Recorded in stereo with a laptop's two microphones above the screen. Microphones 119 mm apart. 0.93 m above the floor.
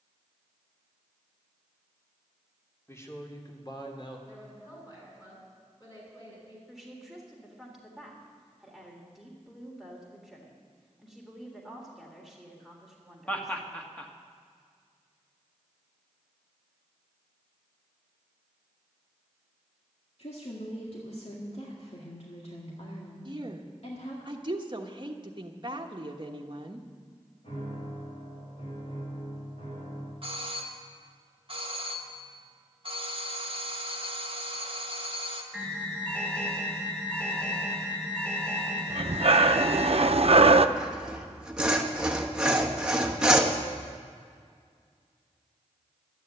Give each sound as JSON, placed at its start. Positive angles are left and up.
{"t": 2.9, "sound": "a man speaking", "side_deg": 20, "distance_m": 2.5}
{"t": 4.3, "sound": "a woman speaking", "side_deg": 35, "distance_m": 7.5}
{"t": 6.7, "sound": "a woman speaking", "side_deg": 0, "distance_m": 1.8}
{"t": 13.3, "sound": "laughter", "side_deg": 10, "distance_m": 2.0}
{"t": 20.2, "sound": "a woman speaking", "side_deg": 60, "distance_m": 1.9}
{"t": 23.2, "sound": "a woman speaking", "side_deg": -40, "distance_m": 1.2}
{"t": 27.4, "sound": "a piano", "side_deg": 75, "distance_m": 5.5}
{"t": 30.2, "sound": "a doorbell", "side_deg": -50, "distance_m": 1.3}
{"t": 35.5, "sound": "an alarm", "side_deg": 15, "distance_m": 4.5}
{"t": 38.9, "sound": "breathing", "side_deg": -55, "distance_m": 0.5}
{"t": 40.8, "sound": "sawing", "side_deg": -5, "distance_m": 1.4}